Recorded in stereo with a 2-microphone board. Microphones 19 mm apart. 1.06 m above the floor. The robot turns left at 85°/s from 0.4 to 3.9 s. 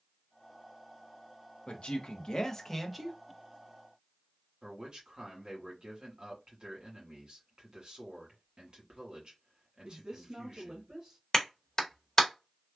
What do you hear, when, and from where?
1.7 s a man speaking: 105° left, 1.0 m; by 3.2 s 25° right, 1.0 m
4.6 s a man speaking: 50° right (ahead or behind), 1.7 m
9.8 s a woman speaking: 55° right (ahead or behind), 1.1 m
11.3 s a clap: 25° left (ahead or behind), 0.8 m